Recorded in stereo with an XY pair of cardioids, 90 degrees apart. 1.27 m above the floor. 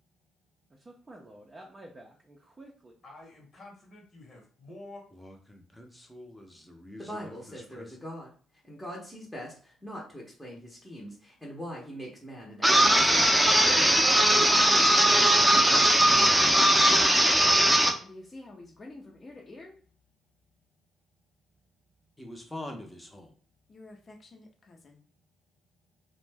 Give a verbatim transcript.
I took my load at my back and quickly... I am confident you have more... Locke and pencil as the reason... The Bible says there is a God, and God sees best not to explain his schemes and why he makes man an Do you see how he's grinning from ear to ear? He was fond of his home. Your affectionate cousin.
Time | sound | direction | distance
0.7 | a man speaking | 25° right | 0.5 m
3.0 | a man speaking | 45° left | 1.0 m
5.1 | a man speaking | 5° left | 0.7 m
7.0 | a woman speaking | 5° left | 0.8 m
12.6 | a scream | 10° right | 0.6 m
18.0 | a woman speaking | 25° left | 0.6 m
22.2 | a man speaking | 5° left | 0.7 m
23.7 | a woman speaking | 45° left | 0.7 m